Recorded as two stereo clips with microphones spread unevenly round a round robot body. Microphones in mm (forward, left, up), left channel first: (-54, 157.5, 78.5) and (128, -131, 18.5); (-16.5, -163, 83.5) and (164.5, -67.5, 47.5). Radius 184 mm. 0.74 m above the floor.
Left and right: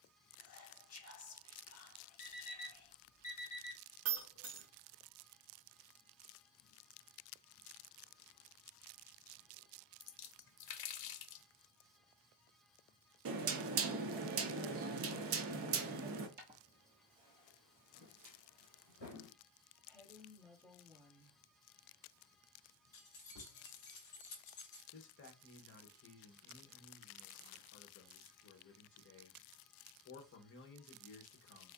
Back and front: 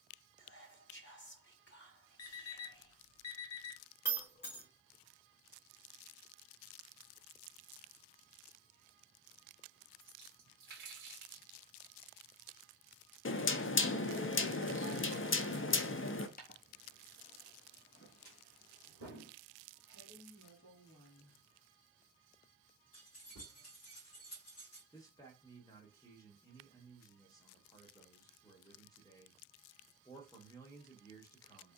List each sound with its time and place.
0.4 s whispering: 170° left, 1.2 m
2.2 s an alarm clock: 160° right, 0.6 m
4.0 s breaking glass: 115° right, 1.3 m
10.0 s a splash: 95° left, 0.6 m
13.2 s knocking: 110° right, 0.5 m
16.4 s footsteps: 125° right, 1.1 m; by 19.3 s 160° left, 2 m
19.9 s a woman speaking: 140° right, 2 m
22.9 s keys jangling: 170° left, 1.8 m
24.9 s a man speaking: 130° left, 1.0 m